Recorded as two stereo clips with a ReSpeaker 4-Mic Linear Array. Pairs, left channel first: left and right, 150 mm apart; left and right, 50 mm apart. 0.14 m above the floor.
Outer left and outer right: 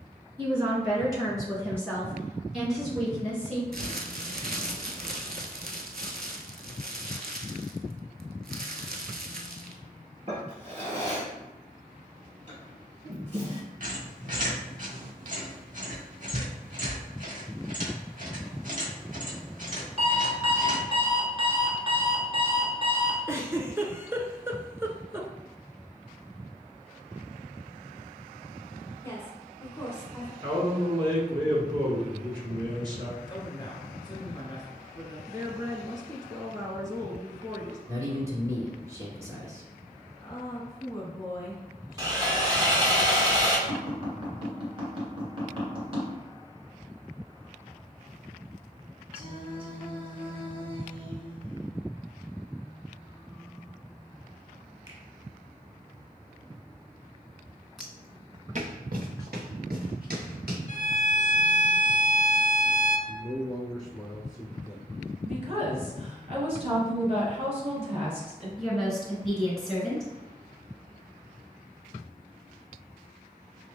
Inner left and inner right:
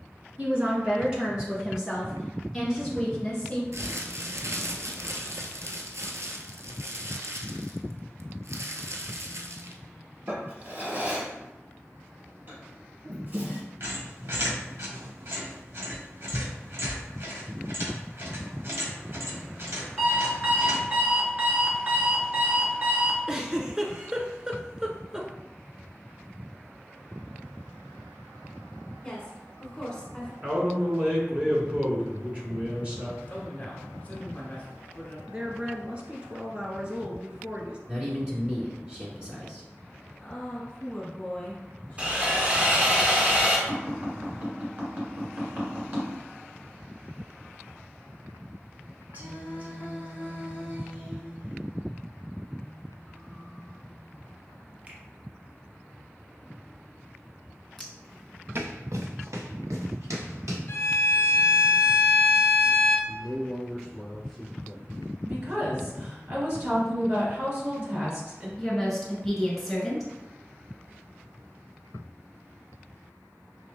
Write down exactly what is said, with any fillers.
He was on better terms with himself, and his weakness seemed... Their bread must be twelve hours old before it is... Not even to me, she emphasized. Oh, poor boy. Because I was talking about household tasks and your most obedient servant.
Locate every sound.
0.4 s a woman speaking: 30° right (ahead or behind), 2.0 m; by 3.6 s 15° left (ahead or behind), 1.7 m
3.7 s crumpling: 75° right (ahead or behind), 0.5 m
10.3 s a drawer: 45° right (ahead or behind), 2.0 m
13.8 s a squeak: 60° right (ahead or behind), 1.9 m
20.0 s an alarm clock: 40° right (ahead or behind), 0.8 m
23.3 s a giggle: 15° right (ahead or behind), 0.6 m
29.0 s a woman speaking: 15° left (ahead or behind), 1.2 m
30.4 s a man speaking: 30° right (ahead or behind), 1.2 m
33.3 s a man speaking: 25° left (ahead or behind), 1.3 m
35.3 s a woman speaking: 30° right (ahead or behind), 1.7 m
37.9 s a man speaking: 20° right (ahead or behind), 1.5 m
40.2 s a woman speaking: 25° left (ahead or behind), 1.8 m
42.0 s sawing: 25° right (ahead or behind), 0.9 m
43.7 s tapping: 35° right (ahead or behind), 1.8 m
49.1 s singing: 35° right (ahead or behind), 1.2 m
54.9 s a finger snap: 30° right (ahead or behind), 1.3 m
57.8 s footsteps: centre (ahead or behind), 0.6 m; by 60.6 s 80° right, 1.8 m
60.7 s a violin: 55° left (ahead or behind), 0.8 m
63.1 s a man speaking: centre (ahead or behind), 1.4 m
65.2 s a woman speaking: 40° right (ahead or behind), 1.9 m
68.6 s a woman speaking: centre (ahead or behind), 1.8 m